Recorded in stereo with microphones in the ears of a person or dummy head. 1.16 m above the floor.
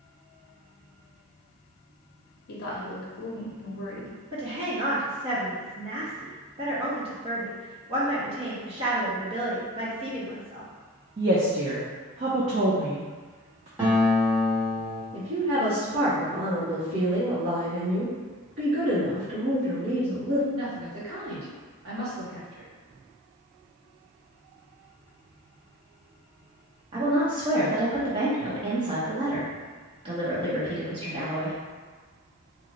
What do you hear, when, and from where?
2.5 s a woman speaking: 50° left (ahead or behind), 0.8 m
4.3 s a woman speaking: 30° right (ahead or behind), 1.0 m
11.2 s a woman speaking: 35° right (ahead or behind), 0.5 m
13.8 s a guitar: 10° right (ahead or behind), 1.1 m
15.1 s a woman speaking: 70° right (ahead or behind), 1.8 m
20.5 s a woman speaking: 75° right (ahead or behind), 1.8 m
26.9 s a woman speaking: 30° right (ahead or behind), 1.0 m